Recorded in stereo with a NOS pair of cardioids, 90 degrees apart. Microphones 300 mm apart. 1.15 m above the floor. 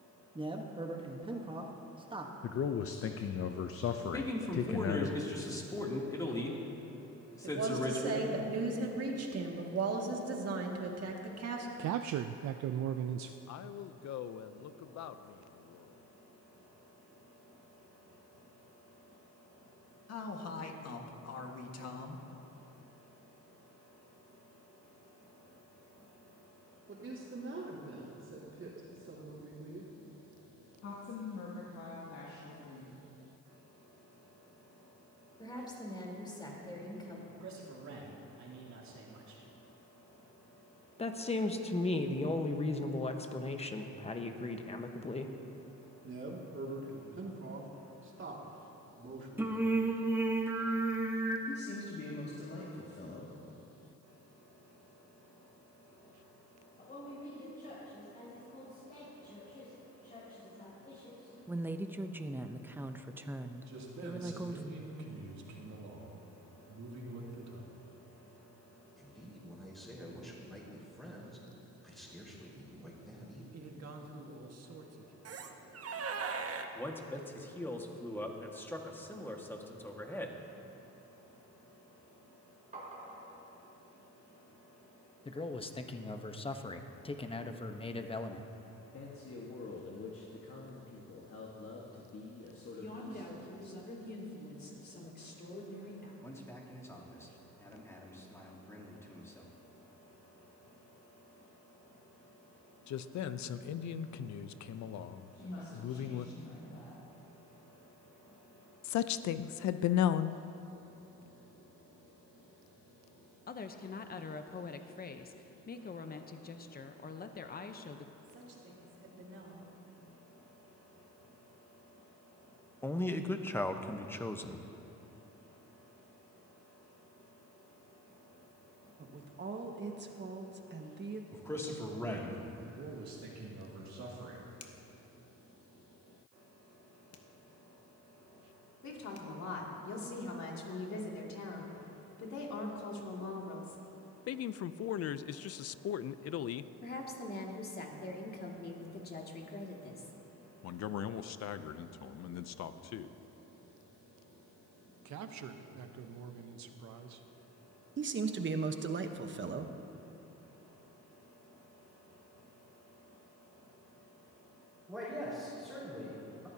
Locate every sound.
0.3 s a man speaking: 15° right, 1.2 m
2.4 s a man speaking: 50° left, 0.7 m
4.1 s a man speaking: 10° left, 2.5 m
7.4 s a woman speaking: 55° right, 2 m
11.8 s a man speaking: 65° right, 0.5 m
13.5 s a man speaking: 70° left, 0.7 m
20.1 s a man speaking: 55° left, 1.8 m
26.9 s a woman speaking: 45° right, 4 m
30.8 s a woman speaking: 70° left, 2 m
35.4 s a woman speaking: 15° left, 3.5 m
37.3 s a man speaking: 70° right, 3 m
41.0 s a woman speaking: 20° left, 1.2 m
46.0 s a man speaking: 40° right, 2.5 m
49.4 s singing: 5° right, 1.2 m
51.5 s a man speaking: 35° left, 2 m
56.8 s a woman speaking: 30° left, 5 m
61.5 s a woman speaking: 5° right, 0.7 m
63.7 s a man speaking: 65° right, 3 m
69.0 s a man speaking: straight ahead, 5 m
73.5 s a man speaking: 55° right, 1.8 m
75.2 s a squeak: 50° right, 1.0 m
76.8 s a man speaking: 5° left, 1.7 m
82.7 s tapping: 25° right, 3.5 m
85.2 s a man speaking: 20° left, 1.0 m
88.9 s a man speaking: 45° left, 1.5 m
92.7 s a woman speaking: 35° left, 5 m
96.2 s a man speaking: 10° left, 3 m
102.9 s a man speaking: 65° left, 0.7 m
105.3 s a woman speaking: 70° left, 4.5 m
108.8 s a woman speaking: 70° left, 0.5 m
113.5 s a woman speaking: 30° left, 0.8 m
118.2 s a woman speaking: 50° right, 4 m
122.8 s a man speaking: 10° left, 0.9 m
129.0 s a woman speaking: 35° right, 1.6 m
131.3 s a man speaking: 10° left, 2.5 m
132.7 s a man speaking: 65° right, 1.8 m
134.6 s a finger snap: 55° left, 1.3 m
138.8 s a woman speaking: 70° left, 2.5 m
144.3 s a man speaking: 55° left, 0.5 m
146.8 s a woman speaking: 30° left, 2.5 m
150.6 s a man speaking: 65° left, 0.6 m
155.1 s a man speaking: 70° right, 1.0 m
158.0 s a man speaking: 40° right, 1.0 m
164.9 s a man speaking: straight ahead, 5 m